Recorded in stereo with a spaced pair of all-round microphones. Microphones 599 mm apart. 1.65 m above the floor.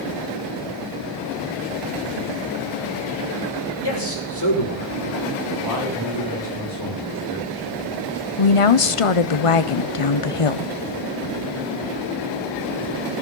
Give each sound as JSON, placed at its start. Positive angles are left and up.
{"t": 3.8, "sound": "a man speaking", "side_deg": 40, "distance_m": 5.0}
{"t": 5.6, "sound": "a man speaking", "side_deg": 35, "distance_m": 6.0}
{"t": 8.4, "sound": "a woman speaking", "side_deg": 60, "distance_m": 0.7}